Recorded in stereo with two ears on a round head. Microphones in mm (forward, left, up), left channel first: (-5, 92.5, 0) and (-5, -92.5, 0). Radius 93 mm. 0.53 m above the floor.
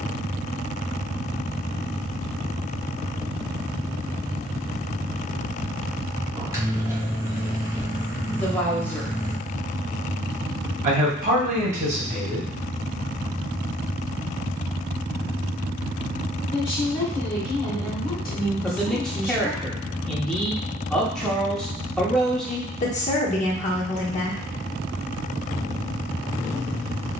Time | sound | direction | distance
6.3 | a microwave | 15° right (ahead or behind) | 0.7 m
8.4 | a woman speaking | 10° left (ahead or behind) | 0.9 m
10.8 | a man speaking | 40° right (ahead or behind) | 1.7 m
16.5 | a woman speaking | 25° left (ahead or behind) | 1.7 m
18.6 | a man speaking | 5° left (ahead or behind) | 0.9 m
22.8 | a woman speaking | 35° left (ahead or behind) | 0.9 m